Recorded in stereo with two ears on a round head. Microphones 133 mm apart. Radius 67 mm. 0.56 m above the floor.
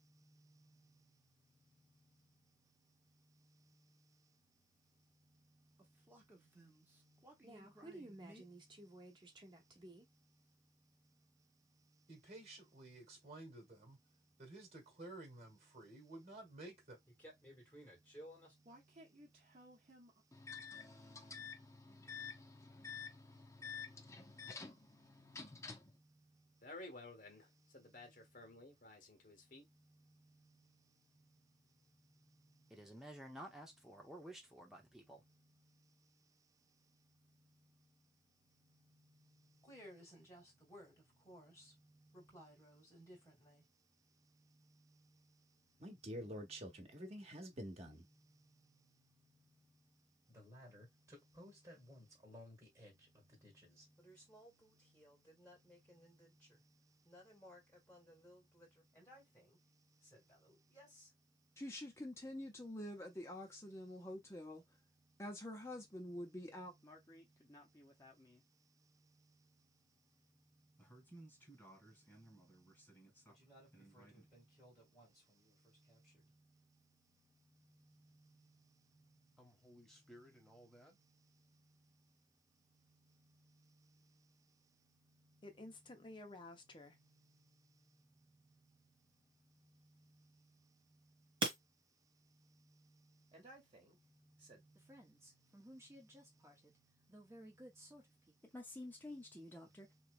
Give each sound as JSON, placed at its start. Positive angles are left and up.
{"t": 5.8, "sound": "a man speaking", "side_deg": -15, "distance_m": 1.0}
{"t": 7.4, "sound": "a woman speaking", "side_deg": -30, "distance_m": 1.1}
{"t": 12.1, "sound": "a man speaking", "side_deg": -45, "distance_m": 1.9}
{"t": 17.1, "sound": "a man speaking", "side_deg": 10, "distance_m": 2.0}
{"t": 18.6, "sound": "a woman speaking", "side_deg": -45, "distance_m": 1.0}
{"t": 20.3, "sound": "a microwave", "side_deg": 20, "distance_m": 0.6}
{"t": 26.6, "sound": "a man speaking", "side_deg": 60, "distance_m": 1.4}
{"t": 32.7, "sound": "a man speaking", "side_deg": -5, "distance_m": 0.9}
{"t": 39.6, "sound": "a woman speaking", "side_deg": 20, "distance_m": 2.5}
{"t": 45.8, "sound": "a man speaking", "side_deg": -45, "distance_m": 1.0}
{"t": 50.3, "sound": "a man speaking", "side_deg": -20, "distance_m": 1.9}
{"t": 54.0, "sound": "a woman speaking", "side_deg": 10, "distance_m": 2.5}
{"t": 58.9, "sound": "a man speaking", "side_deg": 15, "distance_m": 2.5}
{"t": 61.6, "sound": "a woman speaking", "side_deg": 20, "distance_m": 0.7}
{"t": 66.8, "sound": "a man speaking", "side_deg": 20, "distance_m": 0.9}
{"t": 70.8, "sound": "a man speaking", "side_deg": 15, "distance_m": 2.5}
{"t": 73.3, "sound": "a man speaking", "side_deg": 5, "distance_m": 2.5}
{"t": 79.4, "sound": "a man speaking", "side_deg": 5, "distance_m": 1.3}
{"t": 85.4, "sound": "a woman speaking", "side_deg": 30, "distance_m": 0.7}
{"t": 91.4, "sound": "breaking glass", "side_deg": -35, "distance_m": 1.3}
{"t": 93.3, "sound": "a man speaking", "side_deg": -35, "distance_m": 1.5}
{"t": 94.8, "sound": "a woman speaking", "side_deg": -15, "distance_m": 1.2}
{"t": 98.4, "sound": "a woman speaking", "side_deg": 15, "distance_m": 0.7}